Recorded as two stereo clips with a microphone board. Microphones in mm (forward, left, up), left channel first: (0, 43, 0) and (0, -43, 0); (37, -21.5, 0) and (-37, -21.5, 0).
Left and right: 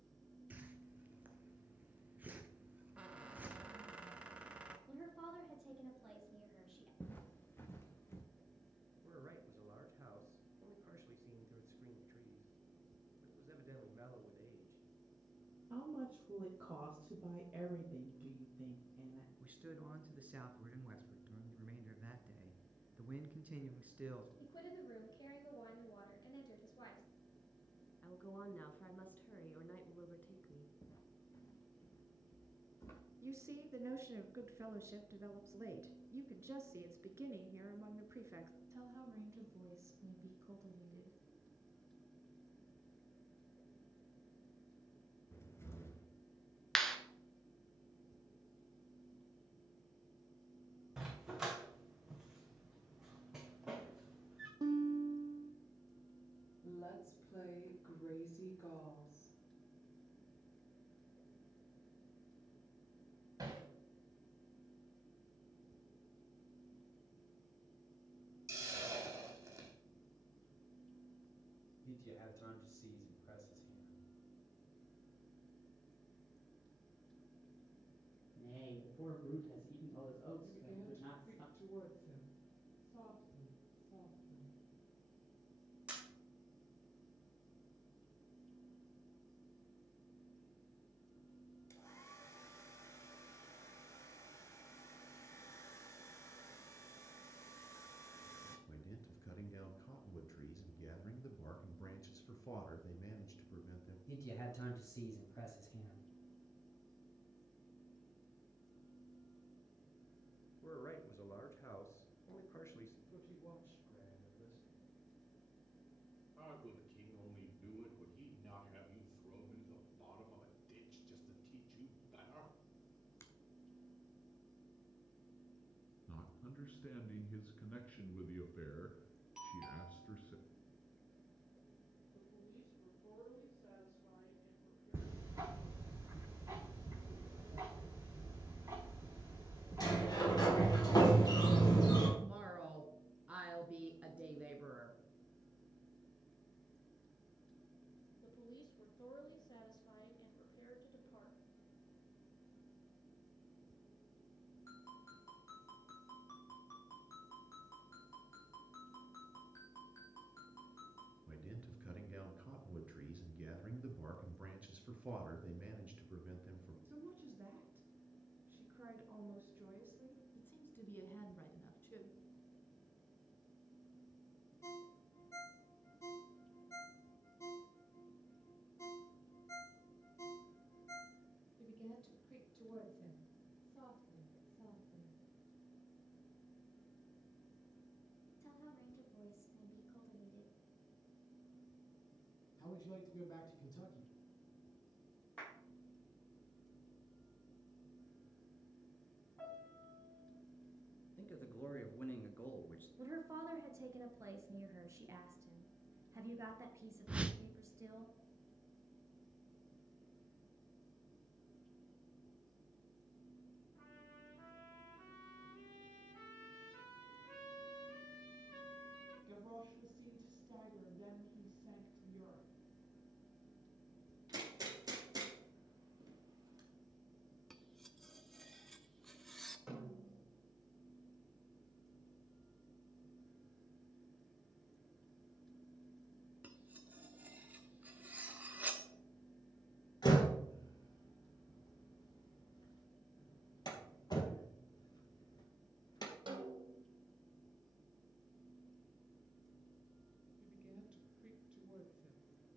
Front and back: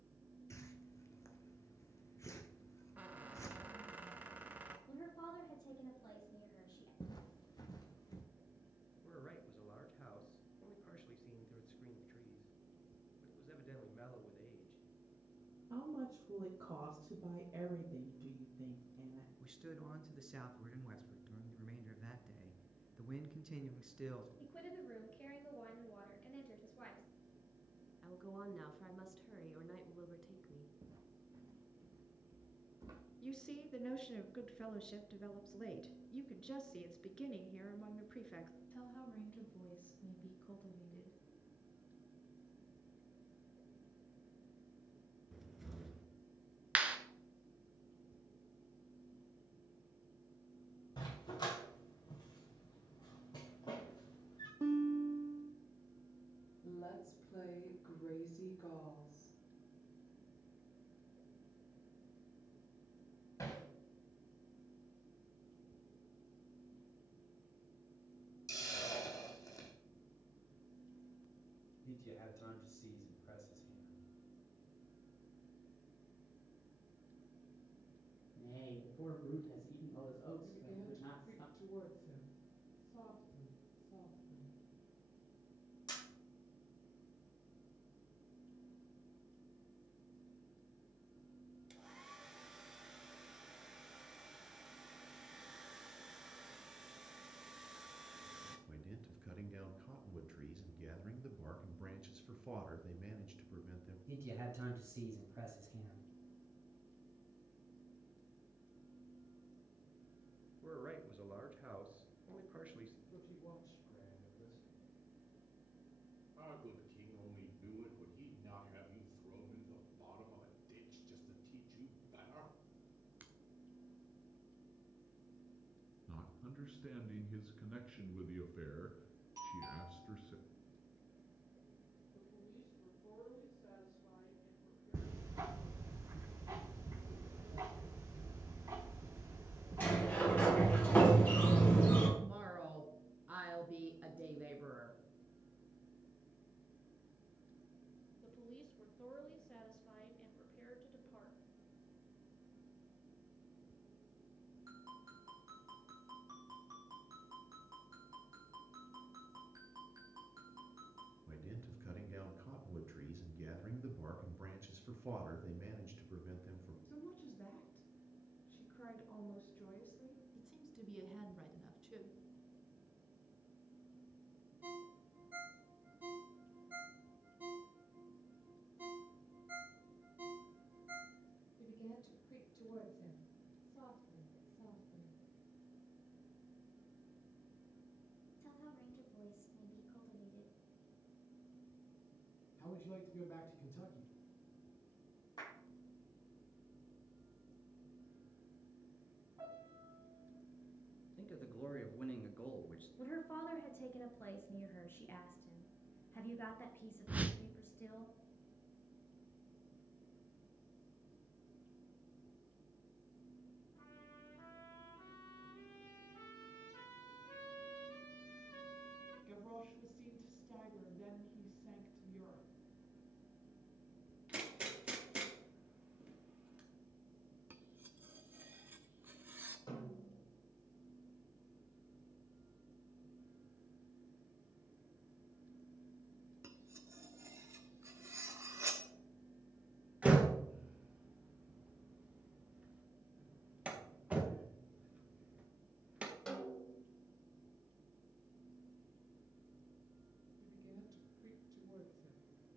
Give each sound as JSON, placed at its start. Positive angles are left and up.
{"t": 0.5, "sound": "a whoosh", "azimuth_deg": -25, "distance_m": 1.1}
{"t": 3.0, "sound": "a squeak", "azimuth_deg": -145, "distance_m": 0.8}
{"t": 4.9, "sound": "a woman speaking", "azimuth_deg": -5, "distance_m": 3.5}
{"t": 7.0, "sound": "footsteps", "azimuth_deg": 20, "distance_m": 1.4}
{"t": 9.0, "sound": "a man speaking", "azimuth_deg": -70, "distance_m": 1.5}
{"t": 15.7, "sound": "a woman speaking", "azimuth_deg": -155, "distance_m": 2.0}
{"t": 19.4, "sound": "a man speaking", "azimuth_deg": -115, "distance_m": 1.1}
{"t": 24.4, "sound": "a woman speaking", "azimuth_deg": 70, "distance_m": 2.5}
{"t": 28.0, "sound": "a woman speaking", "azimuth_deg": 100, "distance_m": 1.2}
{"t": 30.8, "sound": "footsteps", "azimuth_deg": 140, "distance_m": 1.1}
{"t": 33.2, "sound": "a woman speaking", "azimuth_deg": -75, "distance_m": 1.2}
{"t": 38.7, "sound": "a woman speaking", "azimuth_deg": -60, "distance_m": 1.9}
{"t": 45.3, "sound": "a cupboard door", "azimuth_deg": 95, "distance_m": 1.1}
{"t": 46.8, "sound": "a clap", "azimuth_deg": 170, "distance_m": 1.2}
{"t": 51.0, "sound": "a dog barking", "azimuth_deg": -5, "distance_m": 2.0}
{"t": 54.6, "sound": "a guitar", "azimuth_deg": -130, "distance_m": 1.5}
{"t": 56.6, "sound": "a woman speaking", "azimuth_deg": 35, "distance_m": 4.0}
{"t": 63.4, "sound": "hammering", "azimuth_deg": -45, "distance_m": 2.5}
{"t": 68.5, "sound": "a hiss", "azimuth_deg": -35, "distance_m": 2.5}
{"t": 71.8, "sound": "a man speaking", "azimuth_deg": 40, "distance_m": 6.0}
{"t": 78.3, "sound": "a man speaking", "azimuth_deg": 20, "distance_m": 5.0}
{"t": 80.4, "sound": "a woman speaking", "azimuth_deg": 30, "distance_m": 4.5}
{"t": 85.9, "sound": "a camera shutter", "azimuth_deg": -15, "distance_m": 3.0}
{"t": 91.7, "sound": "a hair dryer", "azimuth_deg": 100, "distance_m": 1.0}
{"t": 98.7, "sound": "a man speaking", "azimuth_deg": 105, "distance_m": 1.4}
{"t": 104.1, "sound": "a man speaking", "azimuth_deg": 135, "distance_m": 3.5}
{"t": 110.6, "sound": "a man speaking", "azimuth_deg": 120, "distance_m": 1.4}
{"t": 113.1, "sound": "a man speaking", "azimuth_deg": 30, "distance_m": 6.5}
{"t": 116.4, "sound": "a man speaking", "azimuth_deg": 180, "distance_m": 4.5}
{"t": 123.2, "sound": "a finger snap", "azimuth_deg": 130, "distance_m": 1.1}
{"t": 126.1, "sound": "a man speaking", "azimuth_deg": 120, "distance_m": 1.2}
{"t": 129.4, "sound": "a doorbell", "azimuth_deg": -170, "distance_m": 3.0}
{"t": 132.1, "sound": "a woman speaking", "azimuth_deg": 30, "distance_m": 3.5}
{"t": 134.9, "sound": "ticking", "azimuth_deg": -150, "distance_m": 4.5}
{"t": 139.8, "sound": "a sliding door", "azimuth_deg": 60, "distance_m": 2.5}
{"t": 142.2, "sound": "a woman speaking", "azimuth_deg": -145, "distance_m": 1.2}
{"t": 148.2, "sound": "a woman speaking", "azimuth_deg": 75, "distance_m": 1.9}
{"t": 154.7, "sound": "a ringtone", "azimuth_deg": 145, "distance_m": 2.5}
{"t": 161.3, "sound": "a man speaking", "azimuth_deg": -155, "distance_m": 2.0}
{"t": 166.8, "sound": "a woman speaking", "azimuth_deg": -45, "distance_m": 1.8}
{"t": 170.3, "sound": "a woman speaking", "azimuth_deg": 110, "distance_m": 1.4}
{"t": 174.6, "sound": "a ringtone", "azimuth_deg": 130, "distance_m": 0.7}
{"t": 181.6, "sound": "a woman speaking", "azimuth_deg": 5, "distance_m": 4.5}
{"t": 188.4, "sound": "a woman speaking", "azimuth_deg": 45, "distance_m": 2.5}
{"t": 192.6, "sound": "a man speaking", "azimuth_deg": 55, "distance_m": 4.5}
{"t": 195.4, "sound": "a clap", "azimuth_deg": 15, "distance_m": 6.0}
{"t": 199.4, "sound": "a piano", "azimuth_deg": 160, "distance_m": 4.5}
{"t": 201.2, "sound": "a man speaking", "azimuth_deg": 50, "distance_m": 1.3}
{"t": 203.0, "sound": "a woman speaking", "azimuth_deg": -50, "distance_m": 1.7}
{"t": 207.1, "sound": "a whoosh", "azimuth_deg": -145, "distance_m": 0.6}
{"t": 213.8, "sound": "a trumpet", "azimuth_deg": 20, "distance_m": 6.0}
{"t": 219.3, "sound": "a woman speaking", "azimuth_deg": -105, "distance_m": 3.0}
{"t": 224.3, "sound": "a gunshot", "azimuth_deg": -115, "distance_m": 2.5}
{"t": 227.5, "sound": "cutlery clinking", "azimuth_deg": 175, "distance_m": 0.7}
{"t": 229.7, "sound": "a snare drum", "azimuth_deg": -5, "distance_m": 4.5}
{"t": 236.4, "sound": "cutlery clinking", "azimuth_deg": -150, "distance_m": 1.0}
{"t": 240.0, "sound": "a door slam", "azimuth_deg": 110, "distance_m": 2.0}
{"t": 246.3, "sound": "a snare drum", "azimuth_deg": -80, "distance_m": 2.0}
{"t": 250.4, "sound": "a woman speaking", "azimuth_deg": -165, "distance_m": 2.0}